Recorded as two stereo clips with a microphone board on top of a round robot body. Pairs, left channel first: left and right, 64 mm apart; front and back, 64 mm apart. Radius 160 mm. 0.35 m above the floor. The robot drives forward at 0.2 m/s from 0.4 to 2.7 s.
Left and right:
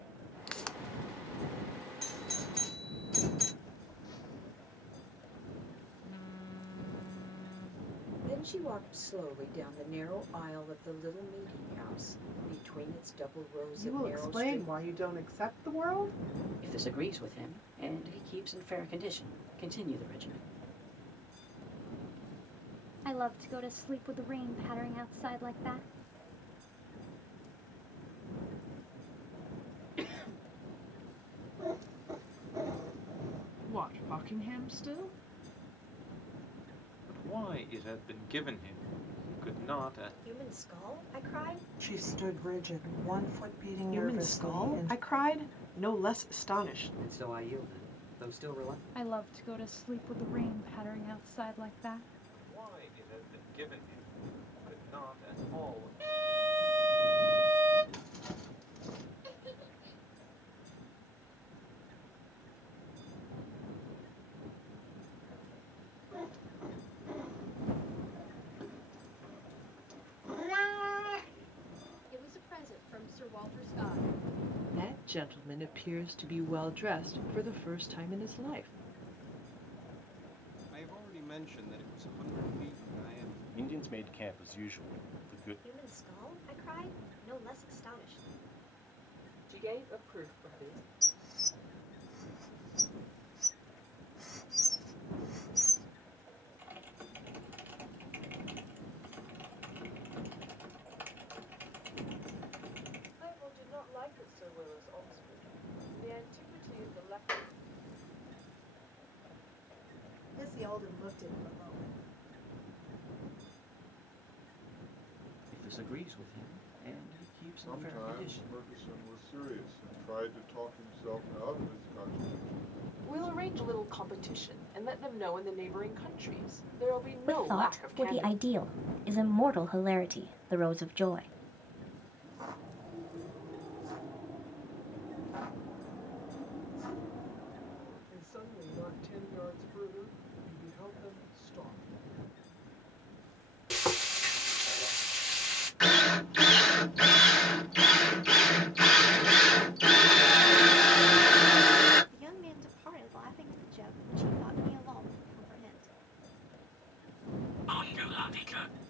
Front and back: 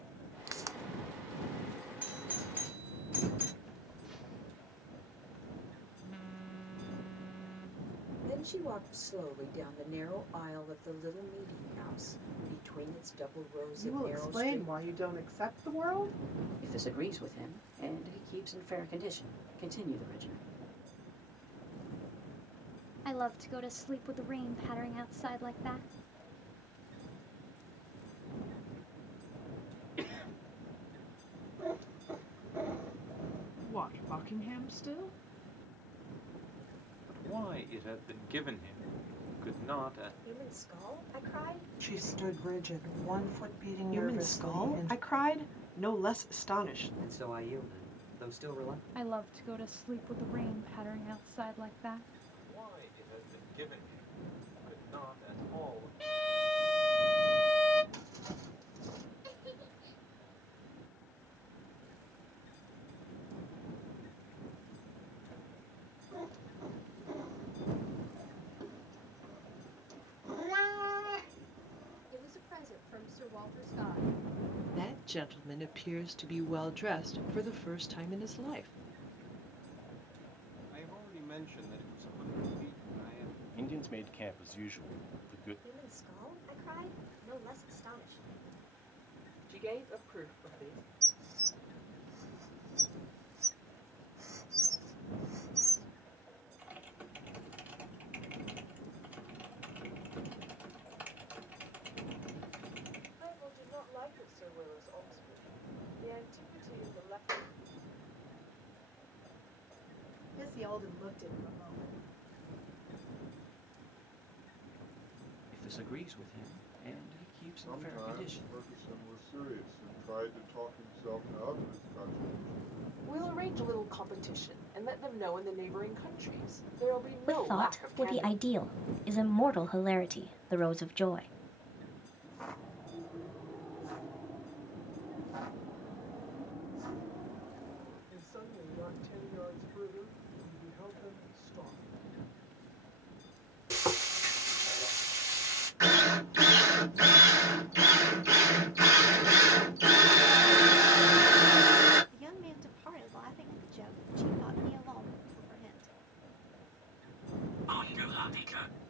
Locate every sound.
0.5 s a pop: 165° left, 0.5 m
2.0 s a doorbell: 170° left, 1.9 m
3.6 s a phone buzzing: 100° left, 0.7 m
8.3 s a woman speaking: 155° right, 3 m
13.8 s a woman speaking: 160° right, 3 m
16.6 s a man speaking: 165° right, 3 m
23.1 s a woman speaking: 90° right, 0.8 m
30.0 s a cough: 150° right, 1.5 m
31.6 s a cat meowing: 120° right, 1.5 m
33.7 s a woman speaking: 35° right, 1.2 m
37.1 s a man speaking: 155° left, 1.5 m
40.2 s a woman speaking: 170° right, 3 m
41.8 s a woman speaking: 140° right, 3 m
43.9 s a woman speaking: 50° left, 1.5 m
47.0 s a man speaking: 140° right, 1.9 m
49.0 s a woman speaking: 140° left, 0.9 m
52.3 s a man speaking: 155° right, 3.5 m
56.0 s a violin: 100° right, 1.6 m
57.9 s a drawer: 170° left, 2.5 m
59.2 s a giggle: 145° right, 2 m
66.1 s a cat meowing: 165° right, 1.3 m
72.1 s a woman speaking: 155° left, 2.5 m
74.8 s a woman speaking: 90° right, 0.9 m
80.7 s a man speaking: straight behind, 1.4 m
83.5 s a man speaking: 50° left, 1.0 m
85.6 s a woman speaking: 170° left, 3 m
89.5 s a woman speaking: 125° right, 1.9 m
91.0 s dishes clattering: straight behind, 1.0 m
96.6 s typing on a keyboard: 130° right, 1.5 m
103.2 s a woman speaking: 160° right, 3.5 m
107.3 s a clap: 155° left, 3 m
110.4 s a woman speaking: 125° right, 1.9 m
115.5 s a man speaking: 75° right, 1.4 m
117.7 s a man speaking: 175° left, 1.9 m
123.0 s a woman speaking: 160° right, 3.5 m
127.3 s a woman speaking: 60° right, 1.2 m
132.2 s footsteps: 80° right, 1.6 m; by 138.0 s 160° left, 2 m
138.1 s a woman speaking: 170° left, 2.5 m
143.7 s frying: 175° right, 2.5 m
145.8 s a drill: 170° left, 1.7 m
152.1 s a woman speaking: 135° right, 1.3 m
157.7 s whispering: 175° right, 3 m